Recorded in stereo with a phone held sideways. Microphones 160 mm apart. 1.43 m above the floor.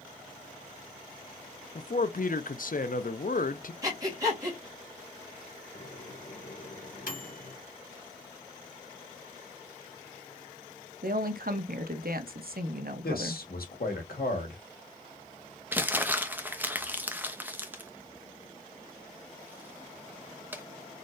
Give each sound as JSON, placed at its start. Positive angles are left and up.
{"t": 1.8, "sound": "a man speaking", "side_deg": 65, "distance_m": 0.6}
{"t": 3.8, "sound": "breathing", "side_deg": -25, "distance_m": 2.0}
{"t": 5.7, "sound": "a microwave", "side_deg": 65, "distance_m": 1.1}
{"t": 11.0, "sound": "a woman speaking", "side_deg": -75, "distance_m": 0.8}
{"t": 13.0, "sound": "a man speaking", "side_deg": 80, "distance_m": 1.5}
{"t": 15.7, "sound": "crumpling", "side_deg": -10, "distance_m": 0.7}